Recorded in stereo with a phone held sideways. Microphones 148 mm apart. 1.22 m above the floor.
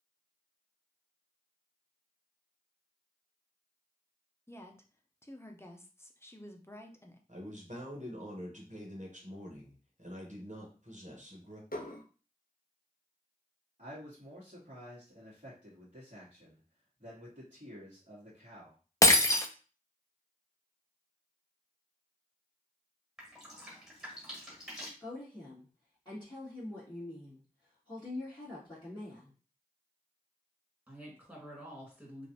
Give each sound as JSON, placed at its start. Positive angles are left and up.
{"t": 4.5, "sound": "a woman speaking", "side_deg": 15, "distance_m": 0.6}
{"t": 7.3, "sound": "a man speaking", "side_deg": -55, "distance_m": 1.1}
{"t": 11.7, "sound": "dishes clattering", "side_deg": 75, "distance_m": 0.8}
{"t": 13.8, "sound": "a man speaking", "side_deg": -60, "distance_m": 1.5}
{"t": 19.0, "sound": "breaking glass", "side_deg": 20, "distance_m": 0.5}
{"t": 23.2, "sound": "dripping", "side_deg": -5, "distance_m": 1.6}
{"t": 25.0, "sound": "a woman speaking", "side_deg": 30, "distance_m": 2.5}
{"t": 30.9, "sound": "a woman speaking", "side_deg": -10, "distance_m": 1.9}